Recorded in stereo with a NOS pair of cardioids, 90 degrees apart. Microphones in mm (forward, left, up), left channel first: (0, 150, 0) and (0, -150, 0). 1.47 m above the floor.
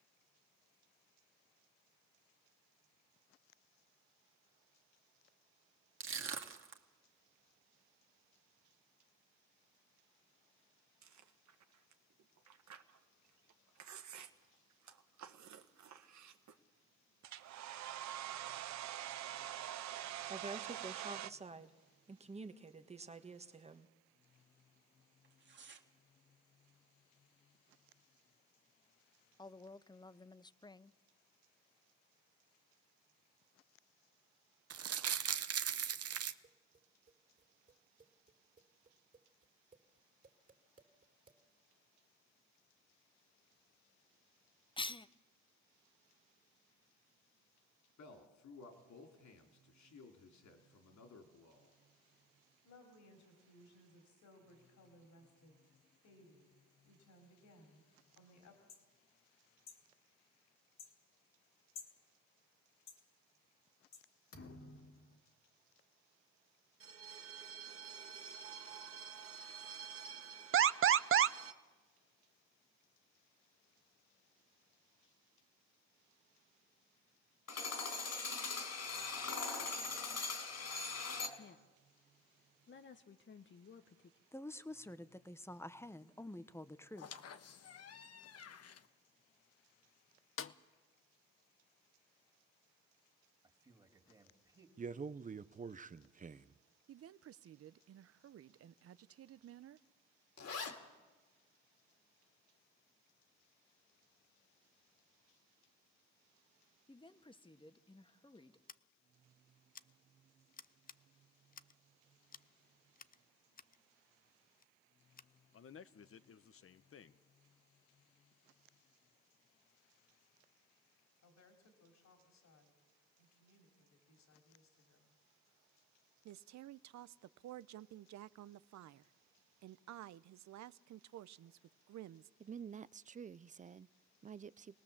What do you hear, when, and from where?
6.0 s crushing: 45° right, 2 m
11.0 s chewing: 65° right, 1.6 m
17.2 s a hair dryer: 70° right, 0.9 m
20.3 s a woman speaking: 20° right, 1.6 m
25.2 s tearing paper: 40° right, 2.0 m
29.4 s a woman speaking: 15° left, 0.7 m
34.7 s crumpling: 50° right, 1.1 m
36.4 s tapping: 25° right, 3 m
44.8 s a cough: 15° left, 0.9 m
48.0 s a man speaking: 65° left, 4 m
52.6 s a woman speaking: 70° left, 4 m
58.7 s hammering: 65° left, 3.5 m
64.3 s a thud: 50° left, 2.5 m
66.8 s a bell: 50° right, 1.7 m
70.5 s an alarm: 45° right, 0.6 m
77.5 s hammering: 60° left, 3.5 m
81.4 s a woman speaking: 40° left, 1.1 m
84.3 s a woman speaking: 10° left, 1.0 m
87.0 s a squeak: 55° left, 1.1 m
90.4 s a snare drum: 45° left, 0.9 m
93.4 s a man speaking: 15° right, 3 m
94.8 s a man speaking: 25° right, 0.8 m
96.9 s a woman speaking: 50° right, 0.8 m
100.4 s a zipper: 60° left, 3 m
106.9 s a woman speaking: 15° left, 1.6 m
108.7 s scissors: 30° left, 0.6 m
115.5 s a man speaking: 45° left, 1.1 m
121.2 s a woman speaking: 65° left, 3.5 m
126.2 s a woman speaking: 65° right, 0.7 m
132.4 s a woman speaking: 25° right, 0.5 m